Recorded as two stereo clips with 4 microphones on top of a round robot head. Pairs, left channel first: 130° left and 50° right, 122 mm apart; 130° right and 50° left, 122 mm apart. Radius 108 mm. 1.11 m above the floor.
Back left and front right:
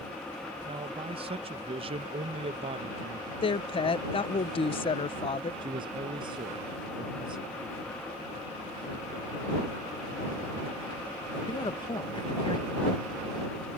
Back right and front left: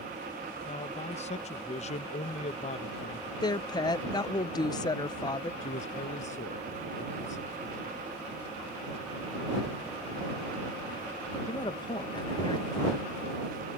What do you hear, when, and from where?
0.7 s a man speaking: 95° right
3.4 s a woman speaking: 175° left
5.6 s a man speaking: 105° right
11.5 s a man speaking: straight behind